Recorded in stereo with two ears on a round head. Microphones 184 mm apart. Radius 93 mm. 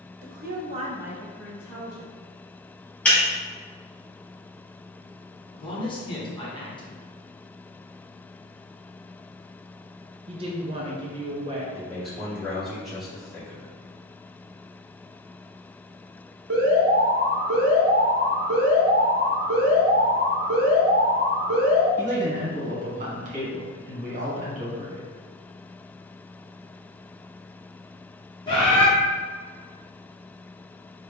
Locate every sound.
0.2 s a woman speaking: 60° right (ahead or behind), 0.9 m; by 2.1 s 25° left (ahead or behind), 1.4 m
3.0 s breaking glass: 5° left (ahead or behind), 1.7 m
5.5 s a man speaking: 25° left (ahead or behind), 1.1 m
10.3 s a woman speaking: 25° right (ahead or behind), 0.5 m
11.7 s a man speaking: centre (ahead or behind), 2.0 m
16.5 s an alarm: 55° right (ahead or behind), 0.8 m
22.0 s a man speaking: 35° right (ahead or behind), 1.4 m
28.5 s a bird: 25° left (ahead or behind), 1.1 m